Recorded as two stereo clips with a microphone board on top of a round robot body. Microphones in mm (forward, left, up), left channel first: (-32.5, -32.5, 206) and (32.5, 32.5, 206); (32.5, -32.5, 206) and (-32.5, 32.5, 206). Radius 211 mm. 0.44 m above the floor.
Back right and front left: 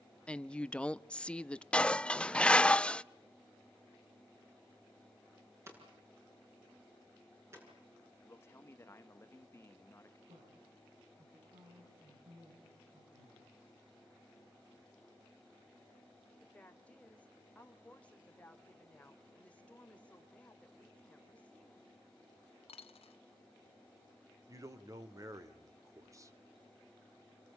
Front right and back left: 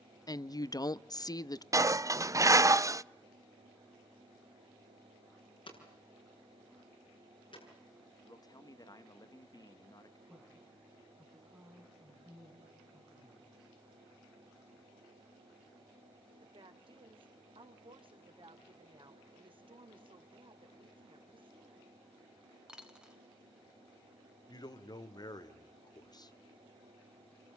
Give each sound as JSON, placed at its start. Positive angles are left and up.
{"t": 0.3, "sound": "a woman speaking", "azimuth_deg": -60, "distance_m": 0.9}
{"t": 1.7, "sound": "dishes clattering", "azimuth_deg": 155, "distance_m": 0.7}
{"t": 5.7, "sound": "hammering", "azimuth_deg": -15, "distance_m": 7.5}
{"t": 8.2, "sound": "a man speaking", "azimuth_deg": -80, "distance_m": 2.0}
{"t": 10.3, "sound": "a man speaking", "azimuth_deg": 50, "distance_m": 6.5}
{"t": 16.4, "sound": "a woman speaking", "azimuth_deg": 150, "distance_m": 3.0}
{"t": 22.7, "sound": "a dropped coin", "azimuth_deg": -145, "distance_m": 1.1}
{"t": 24.5, "sound": "a man speaking", "azimuth_deg": -5, "distance_m": 2.5}